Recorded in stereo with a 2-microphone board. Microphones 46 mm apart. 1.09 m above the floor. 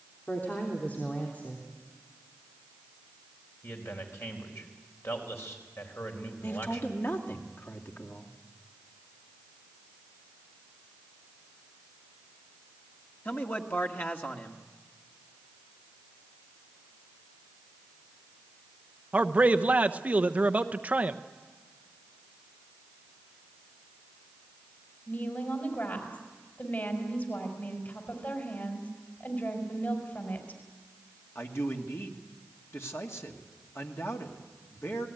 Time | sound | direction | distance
0.3 | a woman speaking | 35° left (ahead or behind) | 3 m
3.6 | a man speaking | 70° left (ahead or behind) | 4.5 m
6.4 | a man speaking | 50° left (ahead or behind) | 2 m
13.2 | a man speaking | 45° left (ahead or behind) | 1.9 m
19.1 | a man speaking | 35° right (ahead or behind) | 0.9 m
25.1 | a woman speaking | 50° left (ahead or behind) | 5 m
31.4 | a man speaking | 65° left (ahead or behind) | 2 m